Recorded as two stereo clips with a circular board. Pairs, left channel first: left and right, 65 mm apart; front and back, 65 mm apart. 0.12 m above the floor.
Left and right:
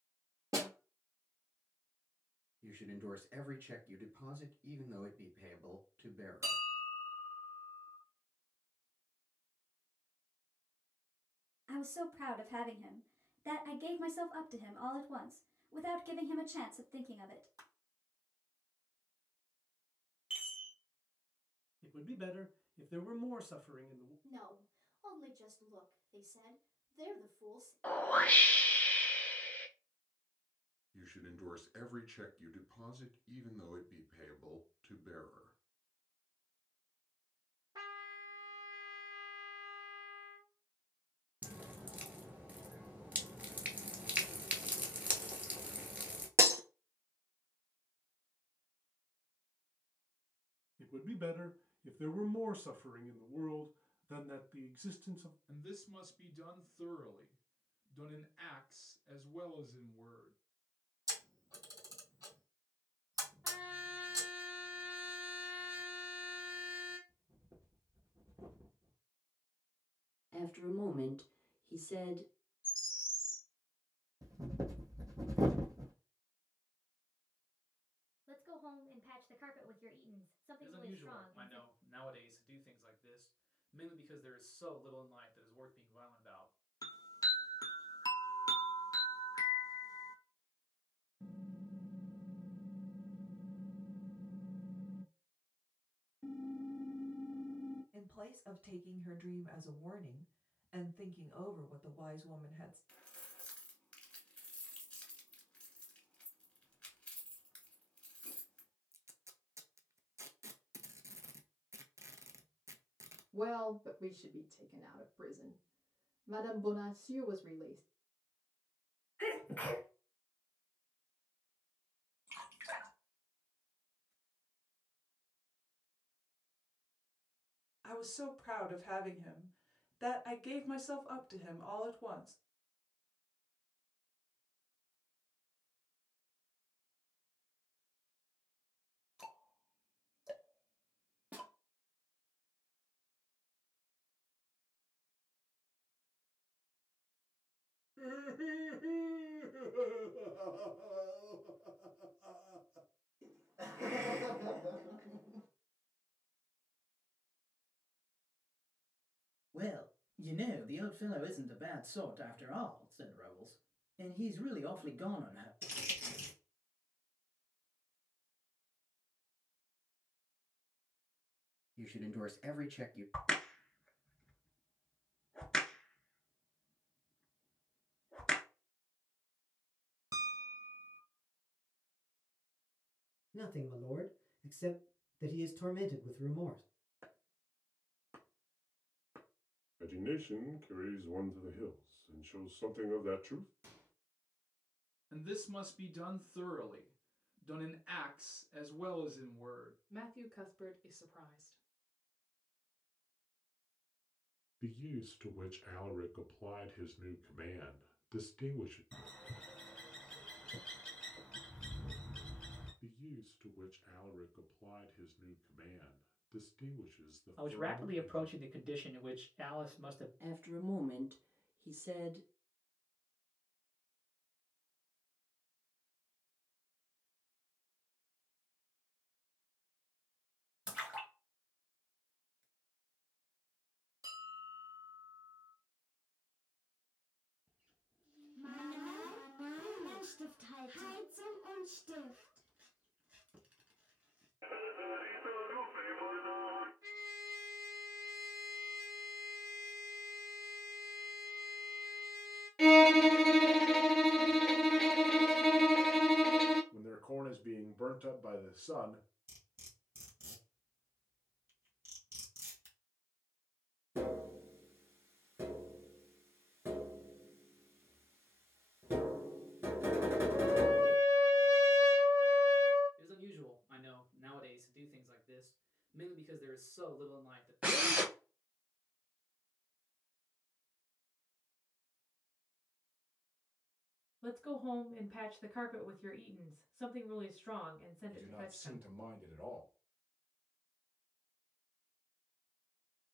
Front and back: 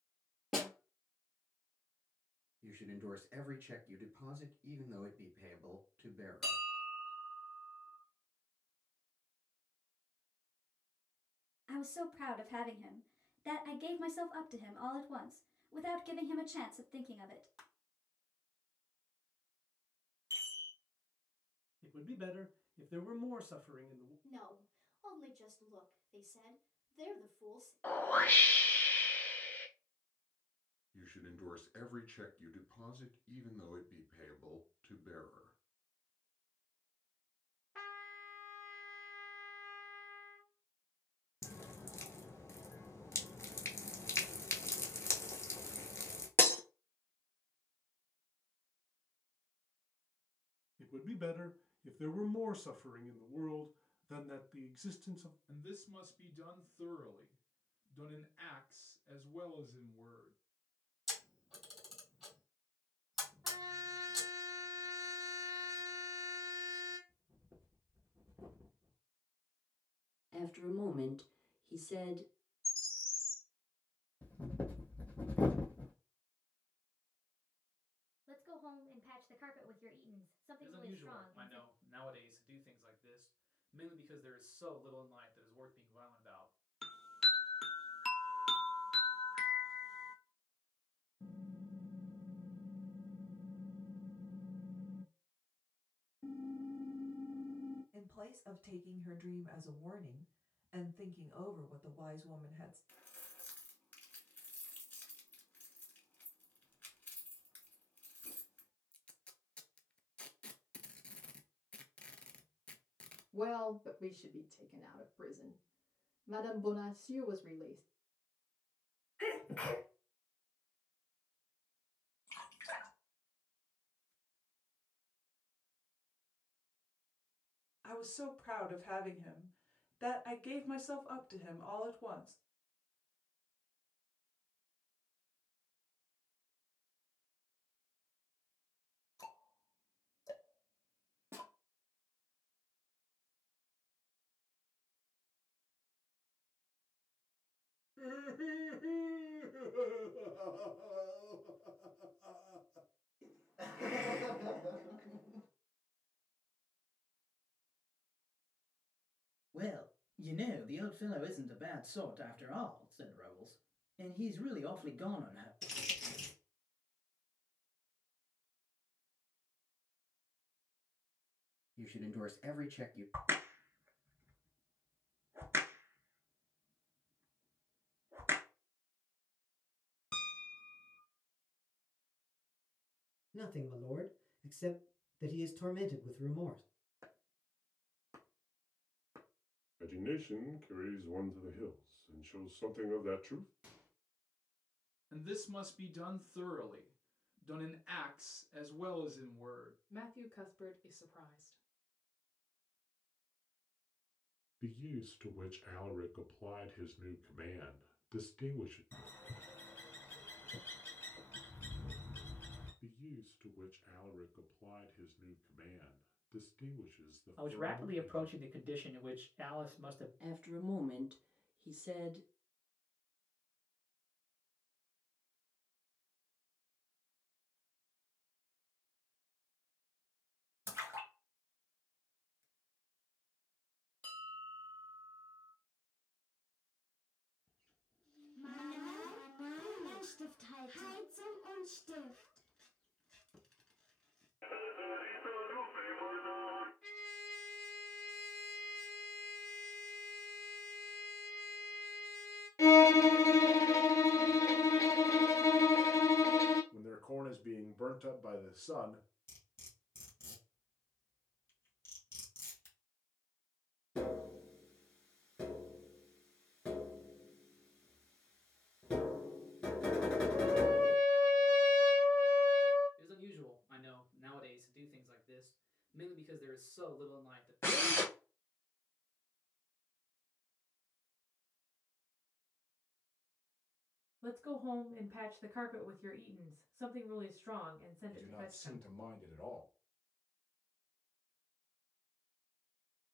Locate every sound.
0.5 s a snare drum: 90° right, 2 m
2.6 s a man speaking: 130° right, 1.5 m
6.4 s a bell: 90° right, 2 m
11.7 s a woman speaking: 105° right, 1.8 m
17.6 s crushing: 95° right, 2.5 m
20.3 s a chime: 165° right, 1.3 m
21.8 s a man speaking: 165° right, 1.1 m
24.2 s a woman speaking: 85° right, 2.5 m
27.8 s a whoosh: 40° left, 0.6 m
30.9 s a man speaking: 10° right, 1.1 m
37.8 s a trumpet: 80° right, 1.1 m
41.4 s dripping: 30° right, 0.9 m
46.4 s breaking glass: 50° right, 0.5 m
50.8 s a man speaking: 100° right, 1.2 m
55.5 s a man speaking: 10° left, 1.5 m
61.1 s a camera shutter: 90° right, 2.5 m
63.4 s a trumpet: 155° right, 0.6 m
67.1 s breathing: 125° right, 1.3 m
70.3 s a woman speaking: 90° left, 1.1 m
72.6 s a bird: 155° right, 2 m
74.2 s breathing: 65° right, 0.9 m
78.3 s a woman speaking: 135° right, 1.6 m
80.6 s a man speaking: 155° left, 1.3 m
86.8 s a chime: 90° left, 0.7 m
91.2 s typing on a keyboard: 10° left, 1.2 m
97.9 s a woman speaking: 140° right, 2.0 m
102.9 s keys jangling: 30° left, 1.3 m
108.9 s tape being pulled: 65° right, 0.5 m
113.3 s a woman speaking: 90° right, 2.0 m
119.2 s a sneeze: 50° left, 1.5 m
122.3 s dripping: 40° right, 1.8 m
127.8 s a woman speaking: 5° left, 1.4 m
139.2 s ticking: 10° right, 0.9 m
141.3 s a snare drum: 150° right, 1.1 m
148.0 s laughter: 55° right, 1.4 m
153.2 s laughter: 95° right, 2.5 m
159.5 s a man speaking: 115° right, 1.5 m
165.6 s crumpling: 80° right, 1.6 m
171.8 s a man speaking: 5° right, 1.3 m
173.1 s a crack: 165° left, 0.6 m
180.1 s a piano: 75° right, 0.5 m
183.3 s a man speaking: 55° left, 1.5 m
187.0 s chopping: 140° right, 0.9 m
189.8 s a man speaking: 80° right, 2 m
193.6 s a microwave: 115° right, 1.8 m
195.1 s a man speaking: 130° right, 1.4 m
199.9 s a woman speaking: 10° right, 1.2 m
204.6 s a man speaking: 45° left, 1.1 m
208.9 s a bird: 25° left, 1.2 m
212.8 s a man speaking: 15° left, 1.6 m
217.4 s a man speaking: 150° right, 1.3 m
220.2 s a woman speaking: 120° right, 1.4 m
230.7 s a splash: 155° right, 2.0 m
234.0 s a bell: 65° right, 1.1 m
237.5 s a cupboard door: 60° right, 1.0 m
244.4 s singing: 70° right, 1.1 m
246.8 s a trumpet: 80° right, 2.5 m
252.6 s a violin: 5° left, 0.6 m
256.7 s a man speaking: 85° right, 1.4 m
259.3 s cutlery clinking: 45° right, 1.9 m
263.9 s tapping: 65° right, 1.3 m
270.3 s a trumpet: 75° right, 1.8 m
273.0 s a man speaking: 65° right, 2.5 m
277.6 s a drill: 30° right, 1.8 m
284.2 s a woman speaking: straight behind, 1.8 m
288.1 s a man speaking: 60° right, 2.0 m